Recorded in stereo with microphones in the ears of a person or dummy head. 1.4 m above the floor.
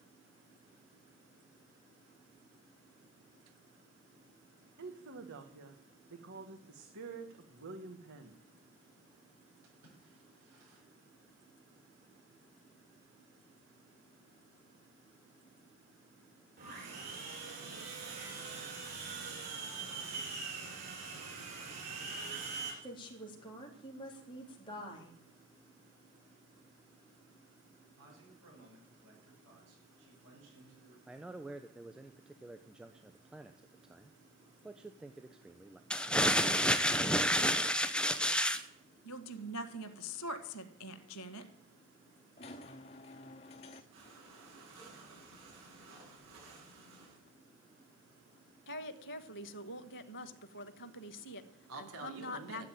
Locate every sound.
4.8 s a woman speaking: 60° right (ahead or behind), 1.2 m
9.6 s a splash: 75° right (ahead or behind), 8.5 m
16.6 s sawing: 55° right (ahead or behind), 6 m
22.8 s a woman speaking: 30° left (ahead or behind), 3.5 m
28.0 s a man speaking: 90° right, 7.5 m
31.1 s a man speaking: 5° right (ahead or behind), 0.9 m
35.9 s crumpling: 5° left (ahead or behind), 1.0 m
39.0 s a woman speaking: 80° left, 1.4 m
42.4 s a squeak: 35° left (ahead or behind), 1.0 m
43.9 s breathing: 80° right, 7.5 m
48.7 s a woman speaking: 65° left (ahead or behind), 1.2 m
51.7 s a man speaking: 85° right, 3 m